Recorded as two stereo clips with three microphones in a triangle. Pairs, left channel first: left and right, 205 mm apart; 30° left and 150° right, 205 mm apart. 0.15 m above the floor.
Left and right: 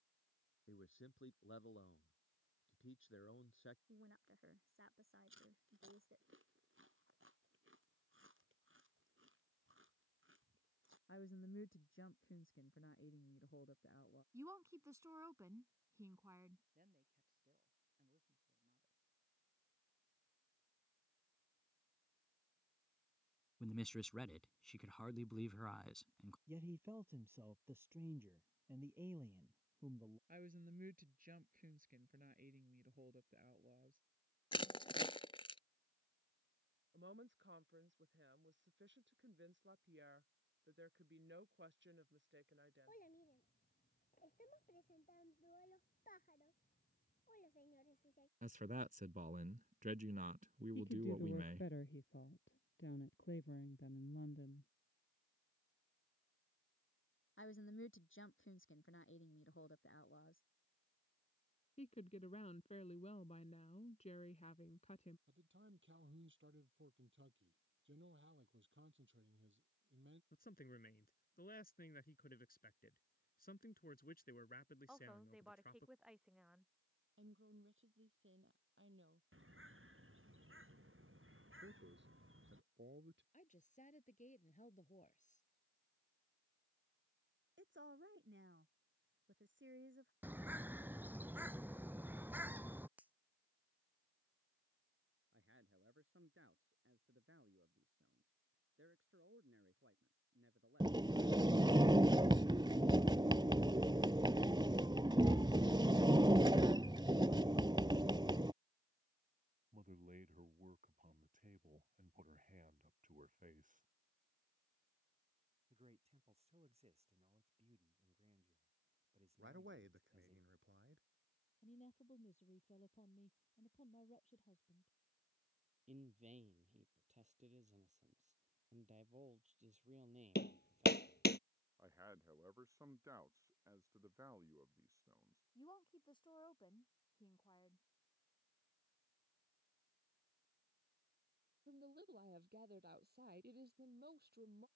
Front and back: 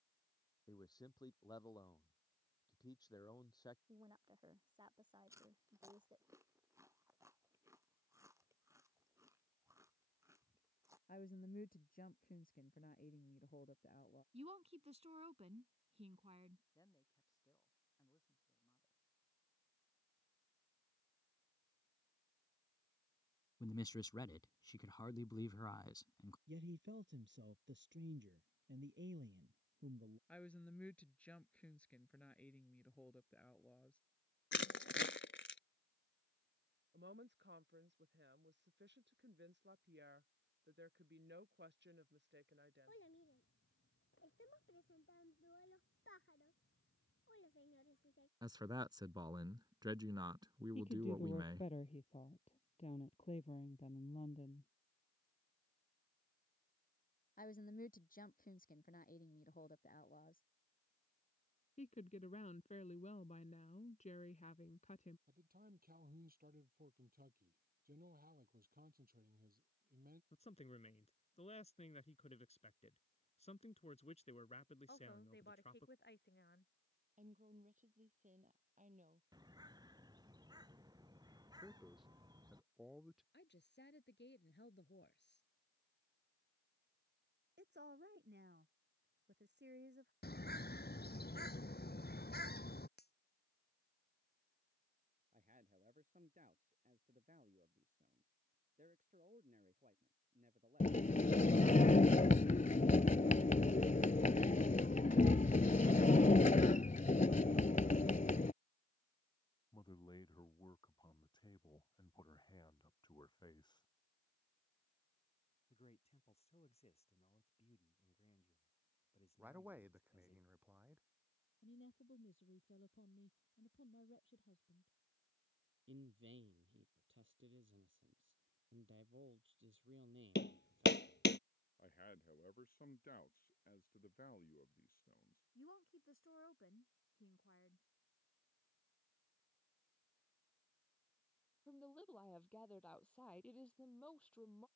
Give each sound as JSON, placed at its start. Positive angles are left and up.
{"t": 0.7, "sound": "a man speaking", "azimuth_deg": 100}
{"t": 3.9, "sound": "a woman speaking", "azimuth_deg": -80}
{"t": 5.3, "sound": "chewing", "azimuth_deg": -75}
{"t": 11.1, "sound": "a woman speaking", "azimuth_deg": 75}
{"t": 14.3, "sound": "a woman speaking", "azimuth_deg": -155}
{"t": 16.8, "sound": "a woman speaking", "azimuth_deg": -45}
{"t": 23.6, "sound": "a man speaking", "azimuth_deg": 5}
{"t": 26.5, "sound": "a man speaking", "azimuth_deg": -170}
{"t": 30.3, "sound": "a woman speaking", "azimuth_deg": -55}
{"t": 34.5, "sound": "crushing", "azimuth_deg": 30}
{"t": 36.9, "sound": "a woman speaking", "azimuth_deg": -120}
{"t": 42.9, "sound": "a child speaking", "azimuth_deg": 40}
{"t": 48.4, "sound": "a man speaking", "azimuth_deg": -90}
{"t": 50.8, "sound": "a woman speaking", "azimuth_deg": 85}
{"t": 57.4, "sound": "a woman speaking", "azimuth_deg": 75}
{"t": 61.8, "sound": "a woman speaking", "azimuth_deg": 55}
{"t": 65.3, "sound": "a man speaking", "azimuth_deg": -105}
{"t": 70.3, "sound": "a man speaking", "azimuth_deg": 75}
{"t": 74.9, "sound": "a woman speaking", "azimuth_deg": -5}
{"t": 77.2, "sound": "a woman speaking", "azimuth_deg": -100}
{"t": 79.3, "sound": "a bird", "azimuth_deg": -80}
{"t": 81.6, "sound": "a man speaking", "azimuth_deg": -60}
{"t": 83.3, "sound": "a woman speaking", "azimuth_deg": 45}
{"t": 87.6, "sound": "a woman speaking", "azimuth_deg": -115}
{"t": 90.2, "sound": "a bird", "azimuth_deg": -10}
{"t": 93.0, "sound": "a finger snap", "azimuth_deg": -5}
{"t": 95.3, "sound": "a man speaking", "azimuth_deg": -100}
{"t": 100.8, "sound": "a sliding door", "azimuth_deg": -25}
{"t": 109.7, "sound": "a man speaking", "azimuth_deg": -40}
{"t": 115.7, "sound": "a man speaking", "azimuth_deg": -30}
{"t": 119.4, "sound": "a man speaking", "azimuth_deg": -70}
{"t": 121.6, "sound": "a woman speaking", "azimuth_deg": 35}
{"t": 125.9, "sound": "a man speaking", "azimuth_deg": -145}
{"t": 130.3, "sound": "hammering", "azimuth_deg": 60}
{"t": 131.8, "sound": "a man speaking", "azimuth_deg": -15}
{"t": 135.6, "sound": "a woman speaking", "azimuth_deg": 20}
{"t": 141.7, "sound": "a woman speaking", "azimuth_deg": -55}